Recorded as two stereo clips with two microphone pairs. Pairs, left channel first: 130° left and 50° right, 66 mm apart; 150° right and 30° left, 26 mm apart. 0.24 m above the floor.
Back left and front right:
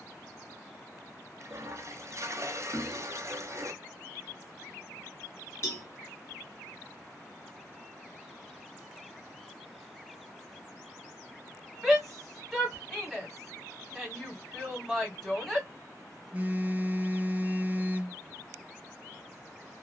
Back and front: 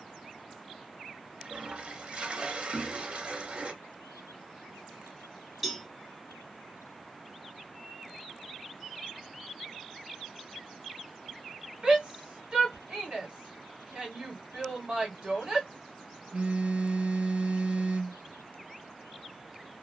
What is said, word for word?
Mister Penis, can you fill my donut? Mm.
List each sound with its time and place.
1.4 s a toilet flushing: 10° right, 0.7 m
2.7 s knocking: 100° left, 0.9 m
5.6 s a cowbell: 115° left, 1.8 m
11.8 s a shout: 40° left, 1.6 m
16.3 s a phone buzzing: 15° left, 0.5 m